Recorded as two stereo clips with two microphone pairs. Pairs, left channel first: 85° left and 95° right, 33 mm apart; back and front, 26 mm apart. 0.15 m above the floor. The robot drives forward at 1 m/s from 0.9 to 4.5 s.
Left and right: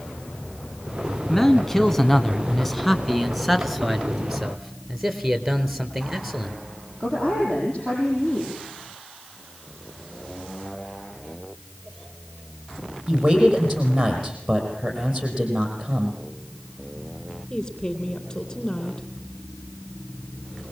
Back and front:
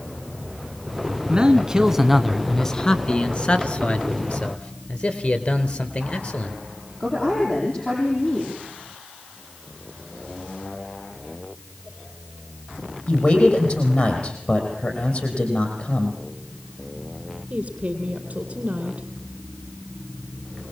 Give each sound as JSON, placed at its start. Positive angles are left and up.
{"t": 1.3, "sound": "a man speaking", "azimuth_deg": 10, "distance_m": 1.4}
{"t": 7.0, "sound": "a woman speaking", "azimuth_deg": 140, "distance_m": 6.5}
{"t": 13.1, "sound": "a man speaking", "azimuth_deg": 180, "distance_m": 5.5}
{"t": 17.5, "sound": "a woman speaking", "azimuth_deg": 30, "distance_m": 4.0}